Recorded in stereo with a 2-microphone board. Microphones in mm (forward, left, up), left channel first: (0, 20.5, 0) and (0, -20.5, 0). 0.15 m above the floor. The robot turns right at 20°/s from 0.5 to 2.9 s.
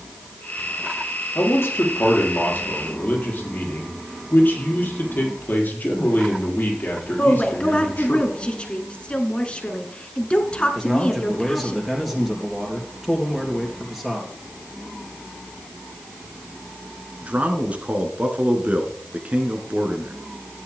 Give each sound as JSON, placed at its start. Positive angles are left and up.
{"t": 1.4, "sound": "a man speaking", "azimuth_deg": 95, "distance_m": 3.5}
{"t": 7.2, "sound": "a woman speaking", "side_deg": 25, "distance_m": 1.7}
{"t": 10.8, "sound": "a man speaking", "side_deg": -5, "distance_m": 3.0}
{"t": 17.2, "sound": "a man speaking", "side_deg": -35, "distance_m": 1.6}